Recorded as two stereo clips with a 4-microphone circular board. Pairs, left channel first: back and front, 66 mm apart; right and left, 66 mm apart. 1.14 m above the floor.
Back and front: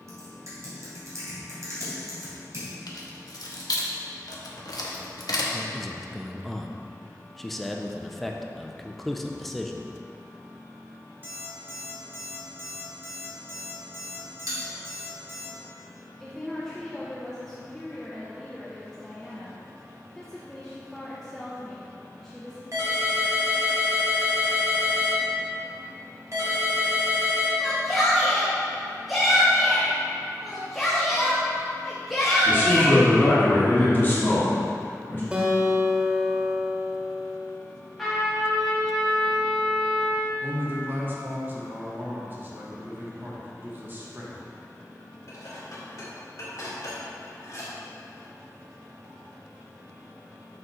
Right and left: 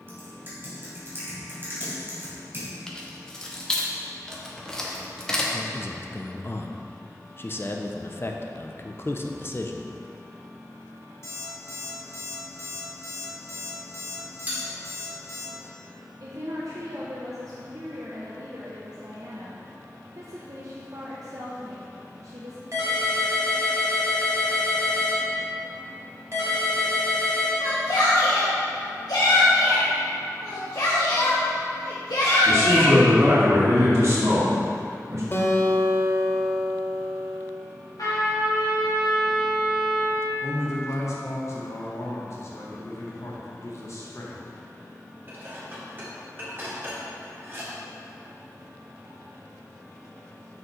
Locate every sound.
0.1 s typing on a keyboard: 35° left, 2.5 m
2.9 s keys jangling: 170° right, 0.9 m
5.5 s a man speaking: 95° right, 0.5 m
11.2 s an alarm clock: 55° right, 1.7 m
14.5 s a bell: 25° left, 2.0 m
16.2 s a woman speaking: 95° left, 0.8 m
22.7 s a ringtone: 45° left, 1.7 m
27.6 s a shout: 90° right, 1.1 m
32.5 s a man speaking: 125° left, 2.0 m
35.3 s a guitar: 65° right, 1.1 m
38.0 s a trumpet: 90° right, 2 m
40.4 s a man speaking: 55° right, 1.3 m
45.3 s dishes clattering: 145° left, 2 m